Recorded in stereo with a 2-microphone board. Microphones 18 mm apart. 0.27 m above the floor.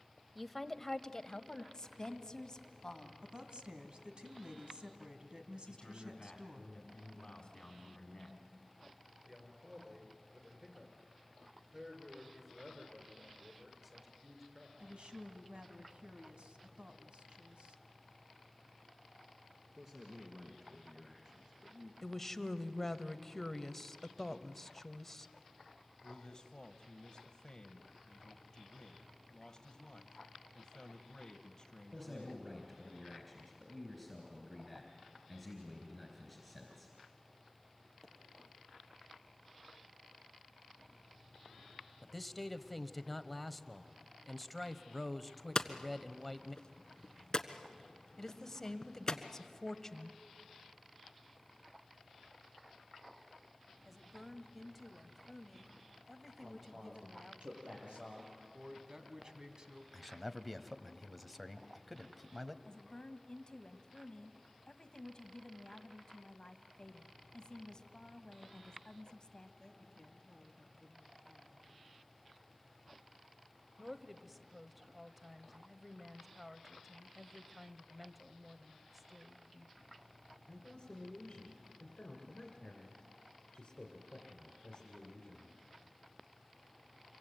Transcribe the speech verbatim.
You find it hard to get help on that? Spencer's Hall. Up upstairs, the two ladies separated at Missus Trichette's door. It was surely rather a curious, a thoughtless choice. It was surely rather a curious, a thoughtless choice. Through this fault, he missed the fame he hoped to win, lost his life, and found a grave in strange. Plus, I have no right to order your actions, but you yourself will agree that, as usually, he did not finish his sentence. But this state of things did not last long, and strife rose twixt the red and white. Mi- it is the same with the gifts of fortune. As it burned into and through me, everything which had given me out. Or that which makes no. I shall never be a footman, he was asserting. I couldn't keep my lip. As it burned into and through me, everything which had given reality to my life faded, and seemed as far away and as unsubstantial. Nor could it be supposed at all times in every man's power to attain every kind of mental more than exterior beauty. And thus an illusion, and found a nightmare. She spoke of questioning as the illusion.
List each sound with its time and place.
0.3 s a woman speaking: centre (ahead or behind), 0.9 m; by 1.6 s 45° left (ahead or behind), 1.3 m
1.7 s a woman speaking: 35° left (ahead or behind), 2 m
3.2 s a woman speaking: 50° right (ahead or behind), 2.5 m
5.7 s a man speaking: 40° left (ahead or behind), 2.5 m
9.2 s a man speaking: 15° right (ahead or behind), 5 m
14.8 s a woman speaking: 55° right (ahead or behind), 2 m
19.7 s a man speaking: 25° right (ahead or behind), 3 m
22.0 s a woman speaking: 15° left (ahead or behind), 0.9 m
26.0 s a man speaking: 35° left (ahead or behind), 1.2 m
31.9 s a man speaking: 5° right (ahead or behind), 3.5 m
38.0 s a pop: 5° right (ahead or behind), 6.5 m
42.0 s a man speaking: 5° left (ahead or behind), 1.0 m
45.5 s hammering: 35° left (ahead or behind), 1.2 m
48.2 s a woman speaking: 25° left (ahead or behind), 1.4 m
53.9 s a woman speaking: centre (ahead or behind), 1.2 m
56.4 s a man speaking: 65° right (ahead or behind), 7 m
58.5 s a man speaking: 35° right (ahead or behind), 1.9 m
59.9 s a man speaking: 5° right (ahead or behind), 1.3 m
62.6 s a woman speaking: 45° left (ahead or behind), 1.5 m
69.6 s a woman speaking: 20° left (ahead or behind), 6 m
73.8 s a woman speaking: centre (ahead or behind), 1.1 m
80.5 s a man speaking: 45° left (ahead or behind), 3 m